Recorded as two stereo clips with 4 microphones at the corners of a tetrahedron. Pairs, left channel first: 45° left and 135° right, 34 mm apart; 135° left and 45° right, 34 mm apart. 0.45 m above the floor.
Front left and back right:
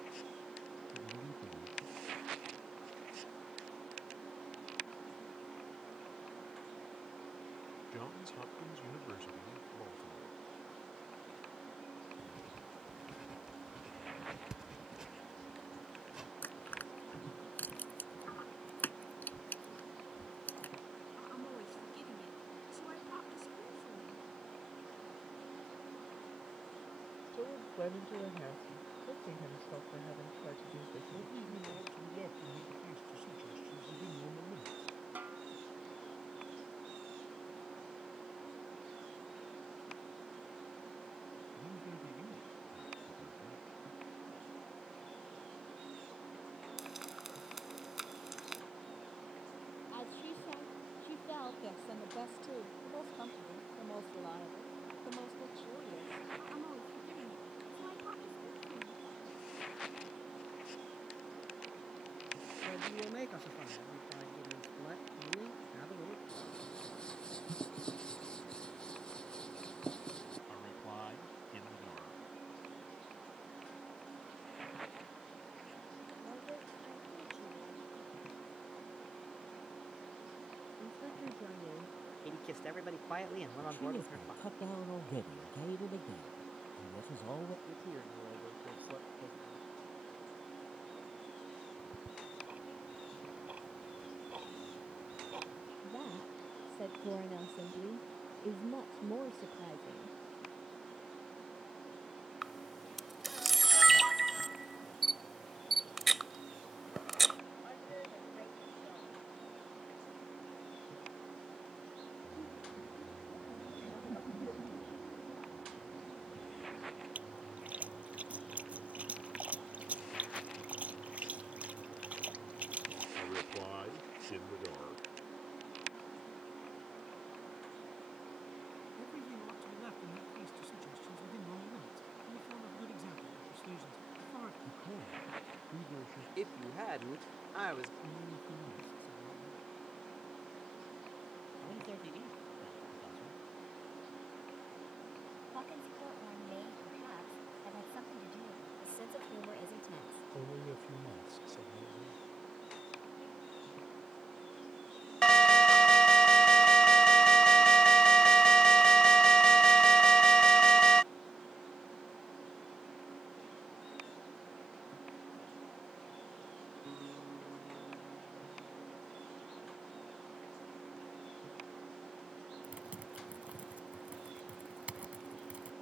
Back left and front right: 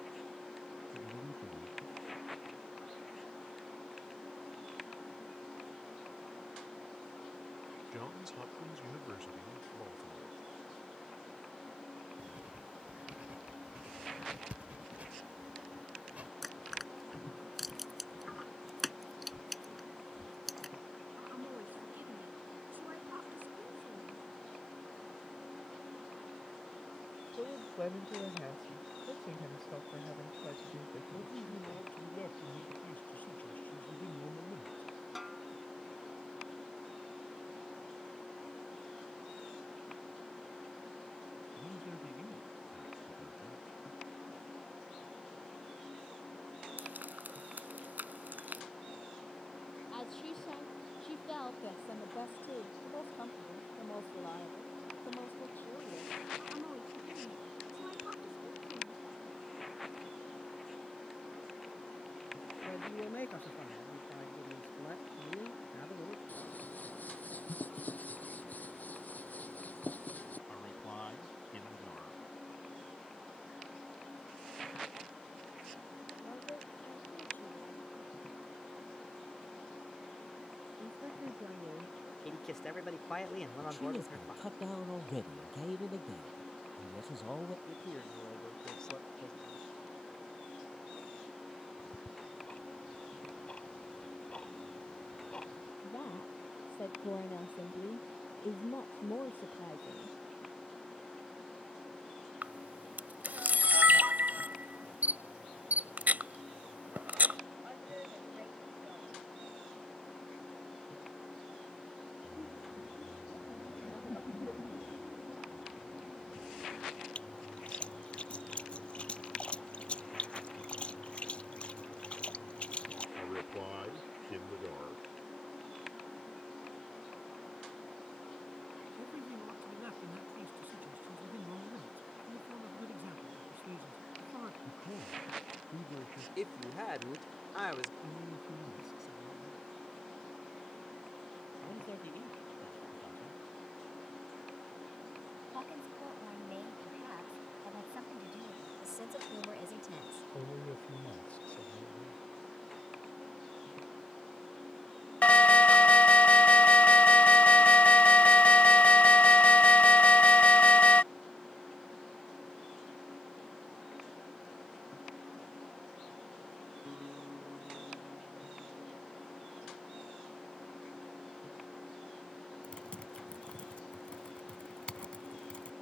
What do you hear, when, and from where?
0.9 s a man speaking: 35° left
7.9 s a man speaking: 5° left
12.2 s writing: 70° right
16.4 s crushing: 45° left
21.2 s a woman speaking: 50° right
27.3 s a woman speaking: 55° left
31.1 s a man speaking: 165° left
35.1 s a snare drum: 130° right
41.6 s a man speaking: 130° right
46.8 s frying: 55° right
49.9 s a woman speaking: 60° left
51.6 s a woman speaking: 120° left
56.4 s a woman speaking: 115° right
62.6 s a man speaking: 130° left
66.3 s scissors: 105° left
70.5 s a man speaking: 90° left
76.2 s a woman speaking: 155° left
80.8 s a woman speaking: 70° right
82.2 s a man speaking: 80° left
83.6 s a man speaking: 40° left
87.7 s a man speaking: 160° right
91.8 s ticking: 175° right
95.8 s a woman speaking: 130° left
102.4 s a camera shutter: 45° right
107.6 s a woman speaking: 5° left
112.2 s laughter: 80° left
117.2 s a splash: 175° right
123.2 s a man speaking: 15° right
129.0 s a man speaking: 50° right
134.7 s a man speaking: 125° left
136.4 s a woman speaking: 145° right
138.0 s a man speaking: 25° left
141.6 s a man speaking: 125° left
145.5 s a woman speaking: 90° right
148.8 s a woman speaking: 25° left
150.3 s a man speaking: 135° left
155.2 s an alarm: 105° left
166.8 s a guitar: 95° right
172.6 s typing on a keyboard: 175° right